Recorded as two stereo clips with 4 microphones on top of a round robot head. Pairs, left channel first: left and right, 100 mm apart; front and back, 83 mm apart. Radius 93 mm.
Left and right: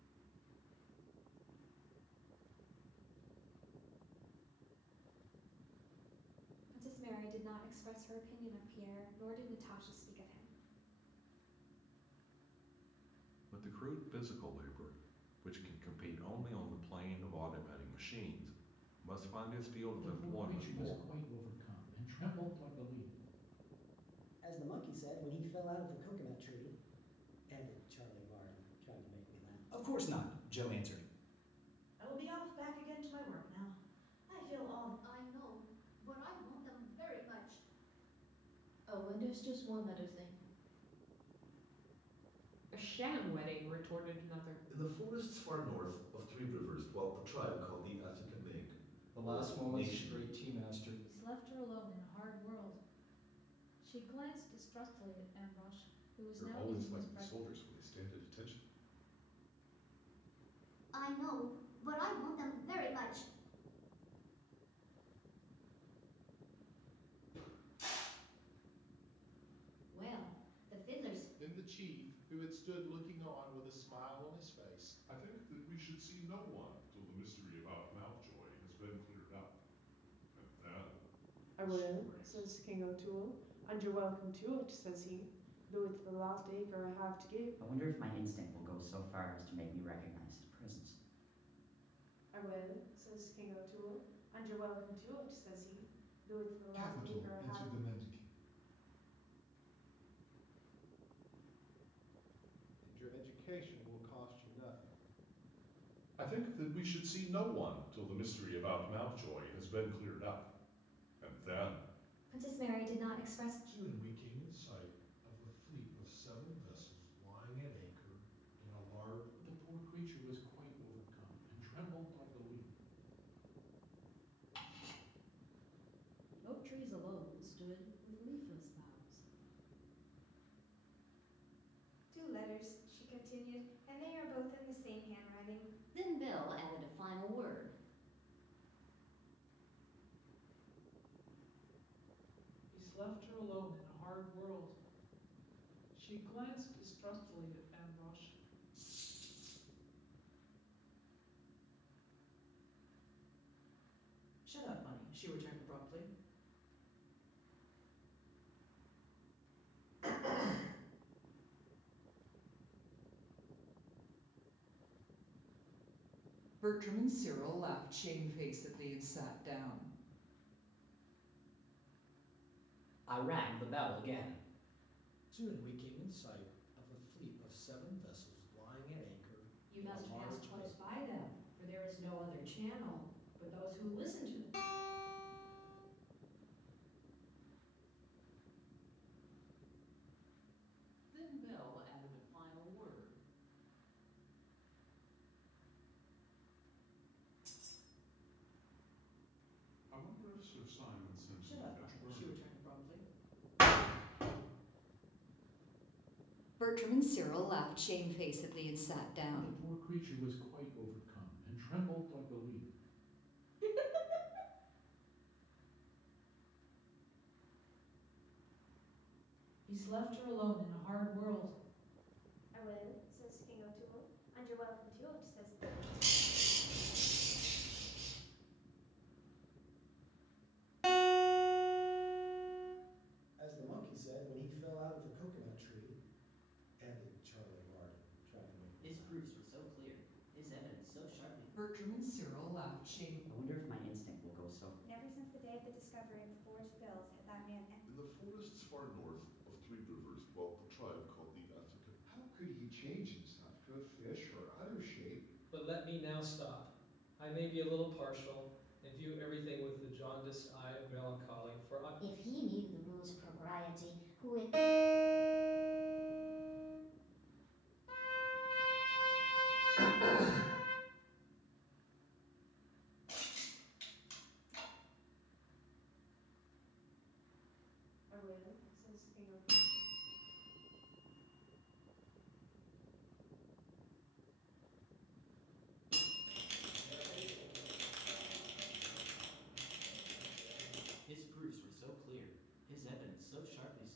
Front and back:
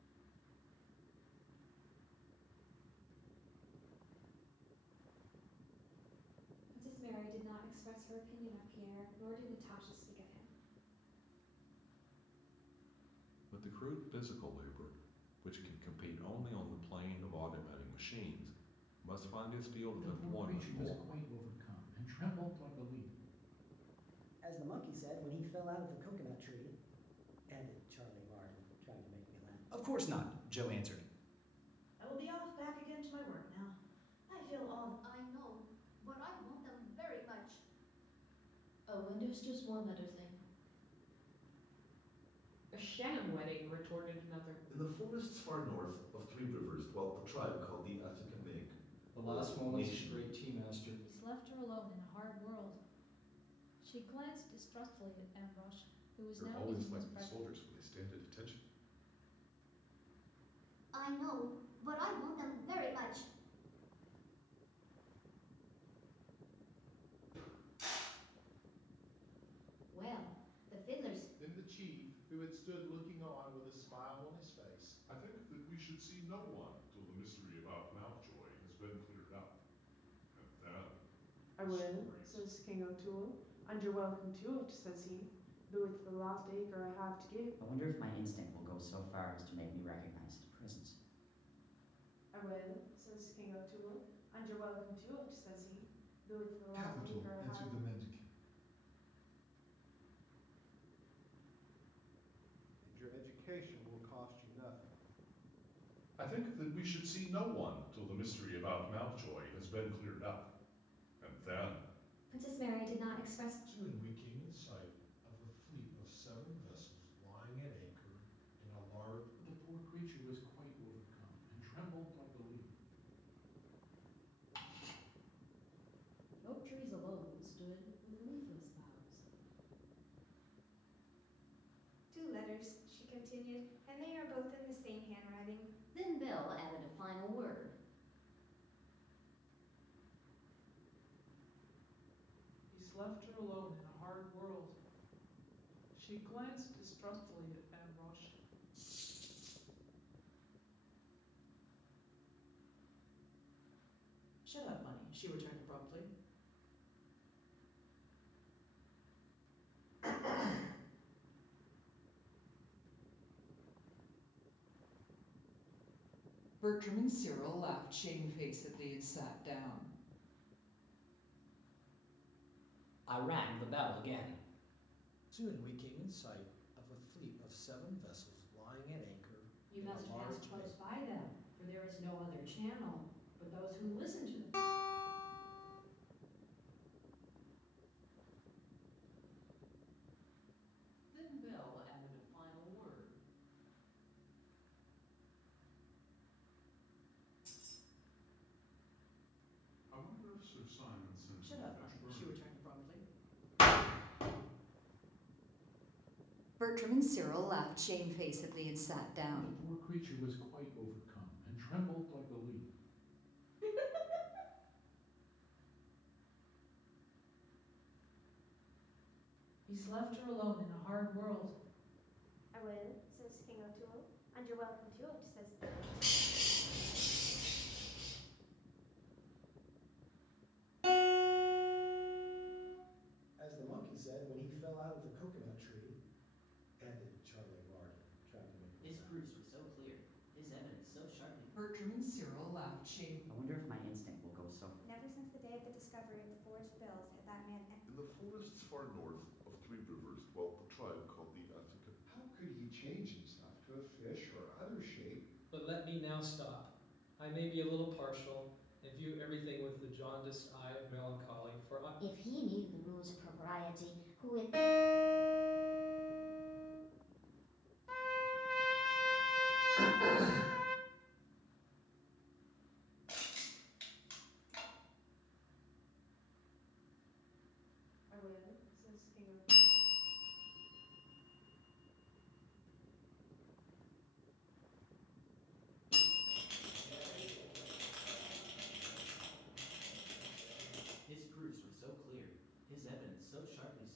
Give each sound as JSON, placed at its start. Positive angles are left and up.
{"t": 6.7, "sound": "a woman speaking", "azimuth_deg": -120, "distance_m": 0.7}
{"t": 13.5, "sound": "a man speaking", "azimuth_deg": -5, "distance_m": 0.6}
{"t": 19.9, "sound": "a man speaking", "azimuth_deg": 115, "distance_m": 1.7}
{"t": 24.4, "sound": "a man speaking", "azimuth_deg": 115, "distance_m": 0.5}
{"t": 29.7, "sound": "a man speaking", "azimuth_deg": 100, "distance_m": 0.8}
{"t": 32.0, "sound": "a woman speaking", "azimuth_deg": -45, "distance_m": 1.5}
{"t": 35.0, "sound": "a woman speaking", "azimuth_deg": 80, "distance_m": 1.6}
{"t": 38.9, "sound": "a woman speaking", "azimuth_deg": -30, "distance_m": 0.9}
{"t": 42.7, "sound": "a woman speaking", "azimuth_deg": -120, "distance_m": 0.5}
{"t": 44.7, "sound": "a man speaking", "azimuth_deg": -80, "distance_m": 1.2}
{"t": 49.1, "sound": "a man speaking", "azimuth_deg": -30, "distance_m": 1.3}
{"t": 51.0, "sound": "a woman speaking", "azimuth_deg": 30, "distance_m": 0.7}
{"t": 56.4, "sound": "a man speaking", "azimuth_deg": 100, "distance_m": 1.1}
{"t": 60.9, "sound": "a woman speaking", "azimuth_deg": 135, "distance_m": 1.0}
{"t": 67.3, "sound": "a crack", "azimuth_deg": 100, "distance_m": 2.0}
{"t": 69.9, "sound": "a woman speaking", "azimuth_deg": -75, "distance_m": 2.0}
{"t": 71.4, "sound": "a man speaking", "azimuth_deg": -105, "distance_m": 0.7}
{"t": 75.1, "sound": "a man speaking", "azimuth_deg": -55, "distance_m": 1.6}
{"t": 81.6, "sound": "a woman speaking", "azimuth_deg": -85, "distance_m": 0.5}
{"t": 87.6, "sound": "a man speaking", "azimuth_deg": -20, "distance_m": 0.8}
{"t": 92.3, "sound": "a woman speaking", "azimuth_deg": -70, "distance_m": 1.1}
{"t": 96.7, "sound": "a man speaking", "azimuth_deg": 115, "distance_m": 1.7}
{"t": 102.8, "sound": "a man speaking", "azimuth_deg": 125, "distance_m": 0.5}
{"t": 106.2, "sound": "a man speaking", "azimuth_deg": -90, "distance_m": 1.5}
{"t": 112.3, "sound": "a woman speaking", "azimuth_deg": -30, "distance_m": 1.3}
{"t": 113.7, "sound": "a man speaking", "azimuth_deg": -60, "distance_m": 2.0}
{"t": 119.4, "sound": "a man speaking", "azimuth_deg": -70, "distance_m": 1.2}
{"t": 124.5, "sound": "ticking", "azimuth_deg": 50, "distance_m": 1.2}
{"t": 126.4, "sound": "a woman speaking", "azimuth_deg": -60, "distance_m": 0.5}
{"t": 132.1, "sound": "a woman speaking", "azimuth_deg": 95, "distance_m": 1.5}
{"t": 135.9, "sound": "a woman speaking", "azimuth_deg": -95, "distance_m": 0.8}
{"t": 142.7, "sound": "a woman speaking", "azimuth_deg": 60, "distance_m": 1.2}
{"t": 148.7, "sound": "a dropped coin", "azimuth_deg": -5, "distance_m": 1.1}
{"t": 154.5, "sound": "a woman speaking", "azimuth_deg": 20, "distance_m": 0.9}
{"t": 160.0, "sound": "throat clearing", "azimuth_deg": -60, "distance_m": 1.8}
{"t": 166.6, "sound": "a woman speaking", "azimuth_deg": -30, "distance_m": 0.6}
{"t": 173.1, "sound": "a man speaking", "azimuth_deg": 15, "distance_m": 0.7}
{"t": 175.3, "sound": "a man speaking", "azimuth_deg": 45, "distance_m": 0.6}
{"t": 179.7, "sound": "a woman speaking", "azimuth_deg": -75, "distance_m": 2.0}
{"t": 184.5, "sound": "a guitar", "azimuth_deg": 60, "distance_m": 0.6}
{"t": 191.1, "sound": "a woman speaking", "azimuth_deg": -40, "distance_m": 1.1}
{"t": 197.4, "sound": "keys jangling", "azimuth_deg": -50, "distance_m": 0.6}
{"t": 199.9, "sound": "a man speaking", "azimuth_deg": -55, "distance_m": 1.3}
{"t": 201.4, "sound": "a woman speaking", "azimuth_deg": 70, "distance_m": 1.2}
{"t": 203.6, "sound": "a door slam", "azimuth_deg": -15, "distance_m": 0.7}
{"t": 206.6, "sound": "a woman speaking", "azimuth_deg": 125, "distance_m": 0.5}
{"t": 209.3, "sound": "a man speaking", "azimuth_deg": -35, "distance_m": 0.7}
{"t": 213.6, "sound": "a giggle", "azimuth_deg": -105, "distance_m": 0.9}
{"t": 219.7, "sound": "a woman speaking", "azimuth_deg": -55, "distance_m": 1.7}
{"t": 222.5, "sound": "a woman speaking", "azimuth_deg": 75, "distance_m": 1.1}
{"t": 225.6, "sound": "a bird", "azimuth_deg": -85, "distance_m": 0.7}
{"t": 230.8, "sound": "a guitar", "azimuth_deg": -175, "distance_m": 0.6}
{"t": 233.4, "sound": "a man speaking", "azimuth_deg": -100, "distance_m": 1.3}
{"t": 238.8, "sound": "a man speaking", "azimuth_deg": -45, "distance_m": 1.2}
{"t": 241.6, "sound": "a woman speaking", "azimuth_deg": 70, "distance_m": 1.9}
{"t": 243.3, "sound": "a man speaking", "azimuth_deg": 115, "distance_m": 0.5}
{"t": 244.8, "sound": "a woman speaking", "azimuth_deg": 50, "distance_m": 0.8}
{"t": 247.9, "sound": "a man speaking", "azimuth_deg": 65, "distance_m": 0.8}
{"t": 252.1, "sound": "a man speaking", "azimuth_deg": -50, "distance_m": 1.5}
{"t": 255.5, "sound": "a man speaking", "azimuth_deg": 35, "distance_m": 1.1}
{"t": 262.0, "sound": "a woman speaking", "azimuth_deg": 25, "distance_m": 0.5}
{"t": 264.5, "sound": "a guitar", "azimuth_deg": -75, "distance_m": 2.0}
{"t": 267.9, "sound": "a trumpet", "azimuth_deg": 90, "distance_m": 0.6}
{"t": 269.8, "sound": "throat clearing", "azimuth_deg": 75, "distance_m": 1.7}
{"t": 273.1, "sound": "crushing", "azimuth_deg": 70, "distance_m": 1.8}
{"t": 278.1, "sound": "a woman speaking", "azimuth_deg": -50, "distance_m": 1.8}
{"t": 279.5, "sound": "a bell", "azimuth_deg": -40, "distance_m": 0.8}
{"t": 286.3, "sound": "a bell", "azimuth_deg": -95, "distance_m": 0.8}
{"t": 291.1, "sound": "a man speaking", "azimuth_deg": -110, "distance_m": 1.2}